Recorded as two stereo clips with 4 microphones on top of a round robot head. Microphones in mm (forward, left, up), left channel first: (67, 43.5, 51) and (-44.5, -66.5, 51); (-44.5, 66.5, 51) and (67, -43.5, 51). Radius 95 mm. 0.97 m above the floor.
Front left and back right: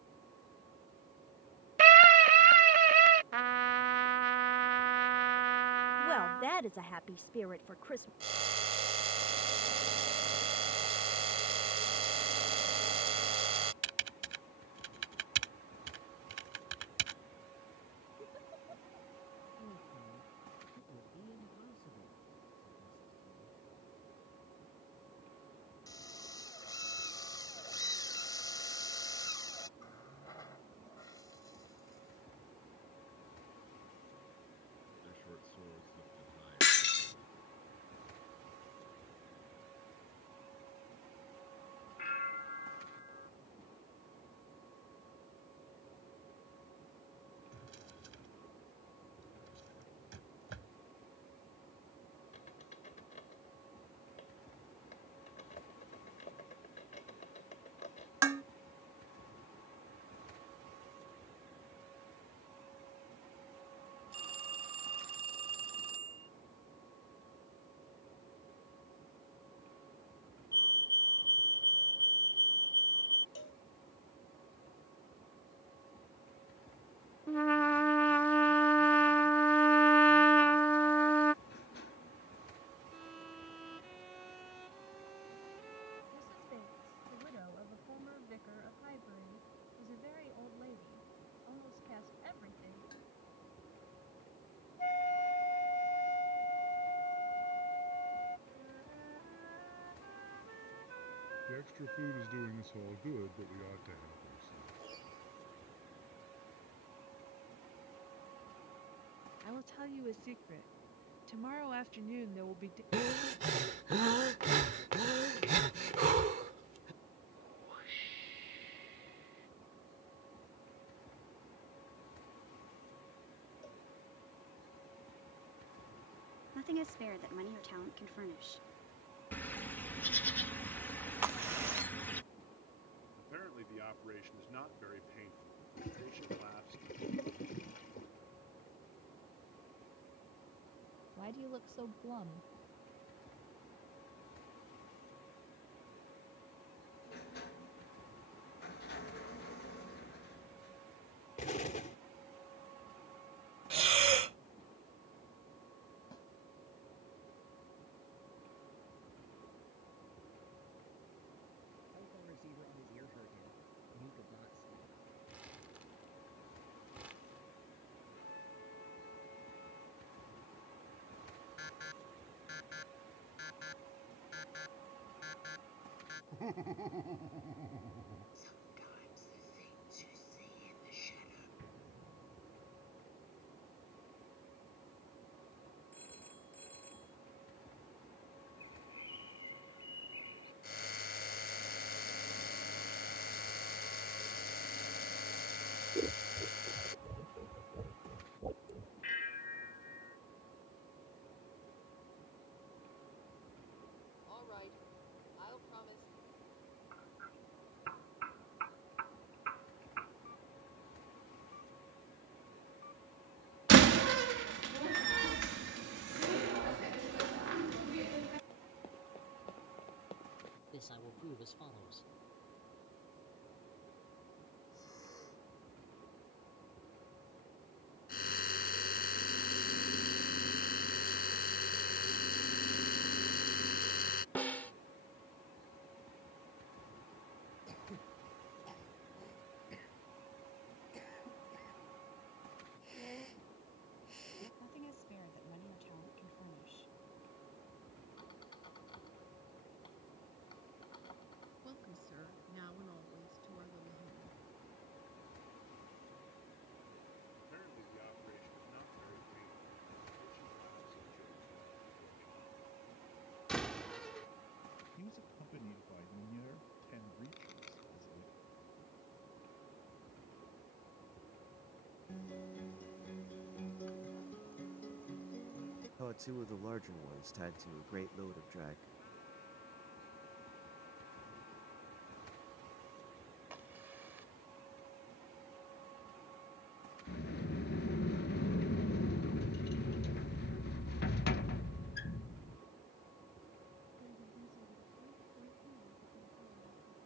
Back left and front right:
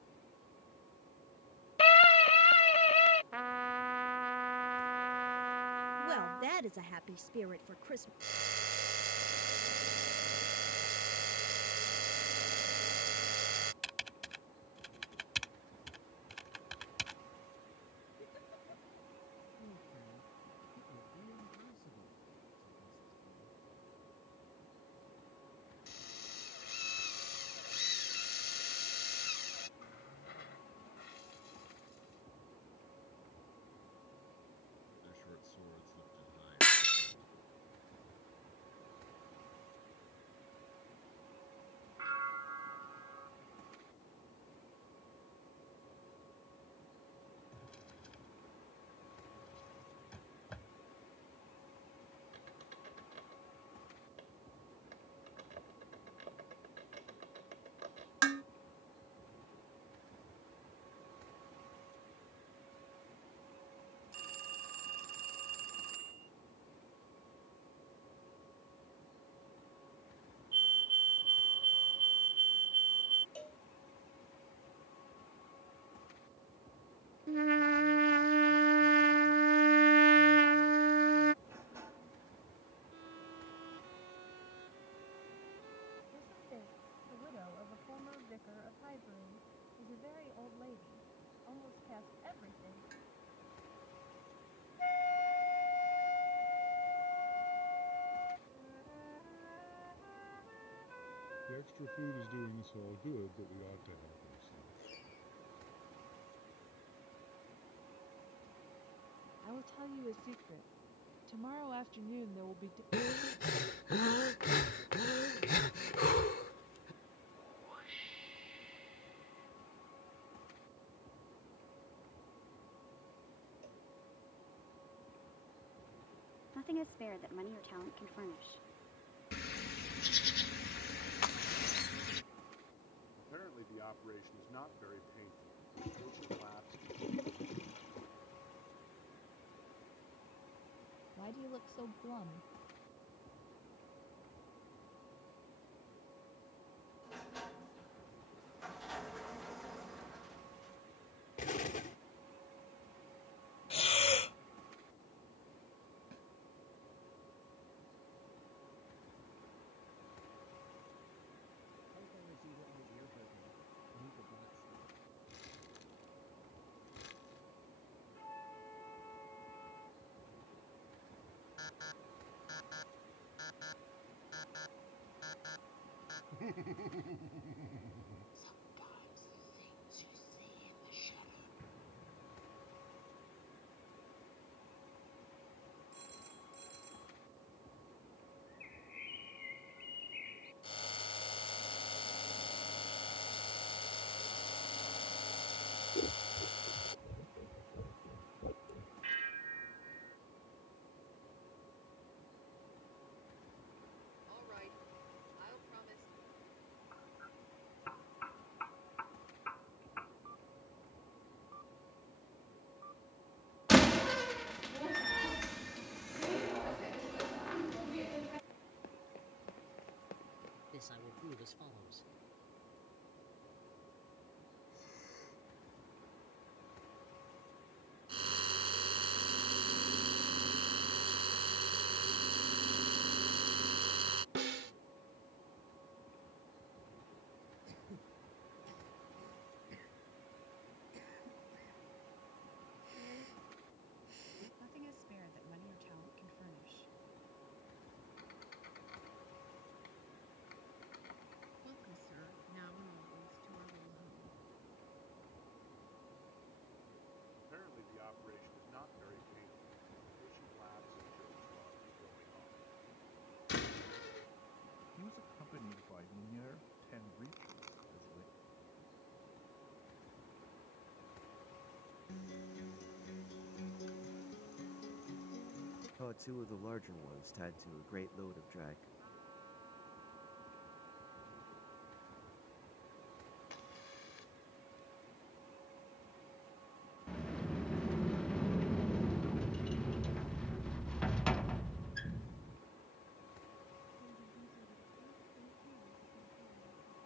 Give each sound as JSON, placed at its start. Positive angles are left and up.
{"t": 1.8, "sound": "a scream", "azimuth_deg": -170}
{"t": 3.3, "sound": "a trumpet", "azimuth_deg": -130}
{"t": 6.0, "sound": "a woman speaking", "azimuth_deg": -35}
{"t": 8.2, "sound": "a drill", "azimuth_deg": -80}
{"t": 13.8, "sound": "typing on a keyboard", "azimuth_deg": -135}
{"t": 18.2, "sound": "a giggle", "azimuth_deg": 155}
{"t": 19.6, "sound": "a man speaking", "azimuth_deg": 105}
{"t": 25.9, "sound": "a drill", "azimuth_deg": 115}
{"t": 29.8, "sound": "a running tap", "azimuth_deg": 115}
{"t": 35.0, "sound": "a man speaking", "azimuth_deg": 125}
{"t": 36.6, "sound": "breaking glass", "azimuth_deg": 55}
{"t": 42.0, "sound": "a bell", "azimuth_deg": 20}
{"t": 47.5, "sound": "a drawer", "azimuth_deg": -140}
{"t": 52.3, "sound": "a squeak", "azimuth_deg": 0}
{"t": 58.2, "sound": "dishes clattering", "azimuth_deg": -60}
{"t": 64.1, "sound": "a phone ringing", "azimuth_deg": -80}
{"t": 70.5, "sound": "a fire alarm", "azimuth_deg": -25}
{"t": 73.3, "sound": "a cowbell", "azimuth_deg": 55}
{"t": 77.3, "sound": "a trumpet", "azimuth_deg": -30}
{"t": 81.4, "sound": "a sliding door", "azimuth_deg": 30}
{"t": 82.9, "sound": "a violin", "azimuth_deg": -45}
{"t": 86.1, "sound": "a woman speaking", "azimuth_deg": -125}
{"t": 92.9, "sound": "dishes clattering", "azimuth_deg": -15}
{"t": 94.8, "sound": "a flute", "azimuth_deg": 95}
{"t": 98.5, "sound": "a flute", "azimuth_deg": -130}
{"t": 101.5, "sound": "a man speaking", "azimuth_deg": -170}
{"t": 104.8, "sound": "a piano", "azimuth_deg": 160}
{"t": 109.4, "sound": "a woman speaking", "azimuth_deg": -105}
{"t": 112.9, "sound": "breathing", "azimuth_deg": 175}
{"t": 117.4, "sound": "a whoosh", "azimuth_deg": -130}
{"t": 123.6, "sound": "a cowbell", "azimuth_deg": -20}
{"t": 126.5, "sound": "a woman speaking", "azimuth_deg": -145}
{"t": 129.3, "sound": "a bird", "azimuth_deg": 125}
{"t": 131.2, "sound": "a crack", "azimuth_deg": 150}
{"t": 133.2, "sound": "a man speaking", "azimuth_deg": -155}
{"t": 135.8, "sound": "a toilet flushing", "azimuth_deg": 90}
{"t": 141.2, "sound": "a woman speaking", "azimuth_deg": -175}
{"t": 147.0, "sound": "a sliding door", "azimuth_deg": 45}
{"t": 151.4, "sound": "an explosion", "azimuth_deg": 95}
{"t": 153.7, "sound": "breathing", "azimuth_deg": 180}
{"t": 156.1, "sound": "a snare drum", "azimuth_deg": -20}
{"t": 161.9, "sound": "a man speaking", "azimuth_deg": -95}
{"t": 165.3, "sound": "crumpling", "azimuth_deg": 145}
{"t": 168.2, "sound": "a flute", "azimuth_deg": 60}
{"t": 171.6, "sound": "an alarm", "azimuth_deg": 70}
{"t": 176.3, "sound": "laughter", "azimuth_deg": -65}
{"t": 178.3, "sound": "whispering", "azimuth_deg": 75}
{"t": 181.6, "sound": "an explosion", "azimuth_deg": -140}
{"t": 185.9, "sound": "a phone ringing", "azimuth_deg": -35}
{"t": 188.5, "sound": "a bird", "azimuth_deg": 110}
{"t": 190.6, "sound": "a drill", "azimuth_deg": 80}
{"t": 195.9, "sound": "scissors", "azimuth_deg": 155}
{"t": 199.0, "sound": "a bell", "azimuth_deg": 5}
{"t": 204.3, "sound": "a woman speaking", "azimuth_deg": -15}
{"t": 206.9, "sound": "hammering", "azimuth_deg": -145}
{"t": 210.2, "sound": "a camera shutter", "azimuth_deg": 20}
{"t": 213.7, "sound": "a door slam", "azimuth_deg": -135}
{"t": 218.5, "sound": "running footsteps", "azimuth_deg": 105}
{"t": 220.7, "sound": "a man speaking", "azimuth_deg": -10}
{"t": 224.7, "sound": "breathing", "azimuth_deg": 115}
{"t": 228.1, "sound": "a drill", "azimuth_deg": 15}
{"t": 234.3, "sound": "a snare drum", "azimuth_deg": -35}
{"t": 237.7, "sound": "throat clearing", "azimuth_deg": -40}
{"t": 244.6, "sound": "a woman speaking", "azimuth_deg": -5}
{"t": 248.2, "sound": "a squeak", "azimuth_deg": 110}
{"t": 251.6, "sound": "a woman speaking", "azimuth_deg": -70}
{"t": 257.4, "sound": "a man speaking", "azimuth_deg": 30}
{"t": 263.5, "sound": "a door slam", "azimuth_deg": 130}
{"t": 265.0, "sound": "a man speaking", "azimuth_deg": 60}
{"t": 267.2, "sound": "a pop", "azimuth_deg": 30}
{"t": 272.1, "sound": "a guitar", "azimuth_deg": 125}
{"t": 276.0, "sound": "a man speaking", "azimuth_deg": -170}
{"t": 279.0, "sound": "a trumpet", "azimuth_deg": 20}
{"t": 283.5, "sound": "a crack", "azimuth_deg": 145}
{"t": 287.1, "sound": "a sliding door", "azimuth_deg": 50}
{"t": 294.0, "sound": "a woman speaking", "azimuth_deg": 175}